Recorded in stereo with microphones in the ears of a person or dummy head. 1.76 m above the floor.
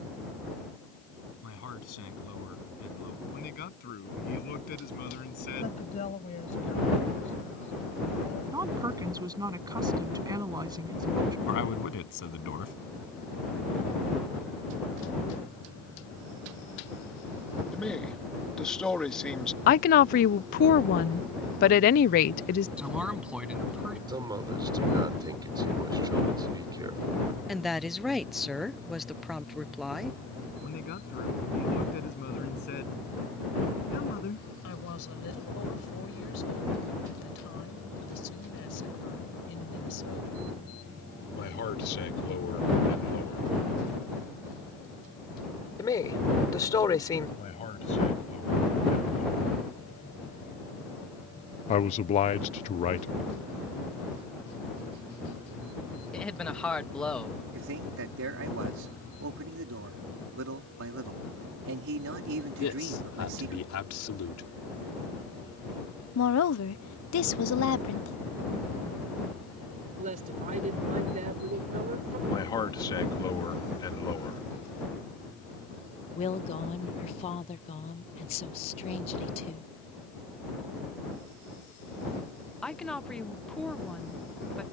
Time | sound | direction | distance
1.4 | a man speaking | 75° left (ahead or behind) | ?
3.3 | a man speaking | 55° left (ahead or behind) | ?
5.6 | a woman speaking | 40° left (ahead or behind) | ?
8.5 | a woman speaking | 20° right (ahead or behind) | ?
11.5 | a man speaking | 65° left (ahead or behind) | ?
17.7 | a man speaking | 5° left (ahead or behind) | ?
19.7 | a woman speaking | 40° left (ahead or behind) | ?
22.8 | a man speaking | 5° right (ahead or behind) | ?
24.1 | a man speaking | 20° right (ahead or behind) | ?
27.5 | a woman speaking | centre (ahead or behind) | ?
30.6 | a man speaking | 55° left (ahead or behind) | ?
34.6 | a woman speaking | 70° left (ahead or behind) | ?
41.4 | a man speaking | 60° left (ahead or behind) | ?
45.8 | a man speaking | 20° left (ahead or behind) | ?
47.4 | a man speaking | 40° left (ahead or behind) | ?
51.7 | a man speaking | 35° left (ahead or behind) | ?
56.1 | a man speaking | 10° left (ahead or behind) | ?
57.5 | a man speaking | 65° right (ahead or behind) | ?
62.6 | a man speaking | 85° left | ?
66.2 | a woman speaking | 75° left (ahead or behind) | ?
70.0 | a woman speaking | 40° right (ahead or behind) | ?
72.3 | a man speaking | 25° left (ahead or behind) | ?
76.2 | a woman speaking | 35° left (ahead or behind) | ?
82.6 | a woman speaking | 5° left (ahead or behind) | ?